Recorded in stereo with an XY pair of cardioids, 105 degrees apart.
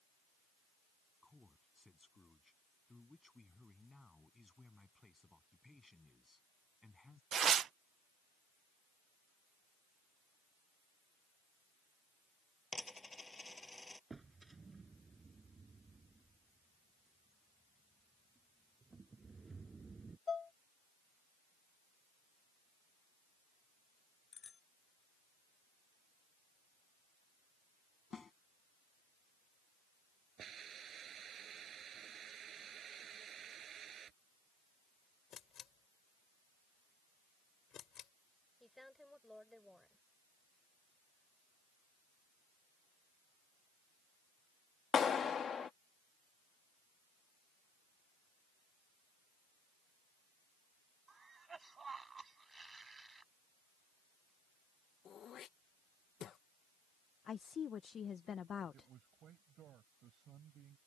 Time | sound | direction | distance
1.2 | a man speaking | 15° left | ?
7.3 | tearing paper | 50° right | ?
12.7 | a dropped coin | 20° left | ?
14.1 | a drawer | 30° right | ?
20.3 | dishes clattering | 40° left | ?
24.3 | a bicycle bell | 40° left | ?
28.1 | a snare drum | 40° left | ?
30.4 | a hiss | 55° right | ?
35.3 | a camera shutter | 60° left | ?
38.6 | a woman speaking | 10° left | ?
44.9 | a clap | 50° left | ?
51.1 | a cough | 35° right | ?
55.0 | throat clearing | 60° left | ?
57.3 | a woman speaking | 50° left | ?
58.7 | a man speaking | 70° right | ?